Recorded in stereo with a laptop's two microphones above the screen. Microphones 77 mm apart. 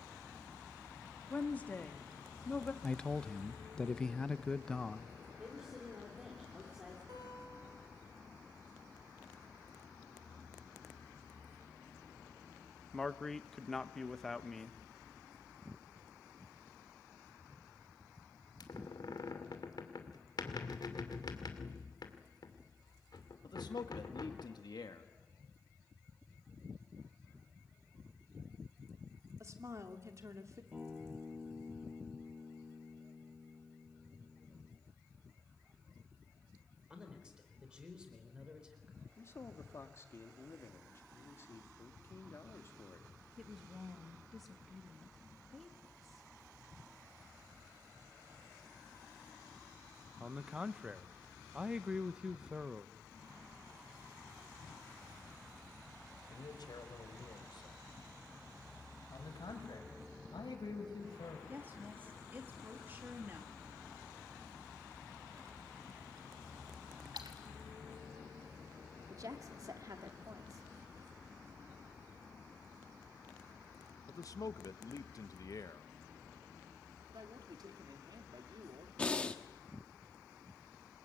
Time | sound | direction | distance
1.3 | a woman speaking | 20° left (ahead or behind) | 2 m
2.8 | a man speaking | 10° left (ahead or behind) | 0.6 m
5.4 | a woman speaking | 10° right (ahead or behind) | 3.5 m
7.1 | a guitar | 60° right (ahead or behind) | 8.5 m
12.9 | a man speaking | 5° left (ahead or behind) | 1.2 m
18.6 | a squeak | 65° left (ahead or behind) | 2.5 m
23.4 | a man speaking | 70° left (ahead or behind) | 1.7 m
29.4 | a woman speaking | 45° right (ahead or behind) | 3 m
30.7 | a guitar | 20° right (ahead or behind) | 8 m
36.9 | a man speaking | 10° right (ahead or behind) | 3.5 m
39.2 | a man speaking | 35° left (ahead or behind) | 2 m
43.4 | a woman speaking | centre (ahead or behind) | 1.7 m
50.2 | a man speaking | 10° right (ahead or behind) | 0.8 m
56.3 | a man speaking | 75° left (ahead or behind) | 4 m
59.1 | a man speaking | 80° left | 5.5 m
61.5 | a woman speaking | 30° right (ahead or behind) | 1.7 m
67.1 | a splash | 80° right | 2.5 m
69.1 | a woman speaking | 50° right (ahead or behind) | 1.7 m
74.1 | a man speaking | 50° left (ahead or behind) | 0.7 m
77.1 | a man speaking | 65° right (ahead or behind) | 2.5 m
79.0 | breathing | 15° left (ahead or behind) | 1.0 m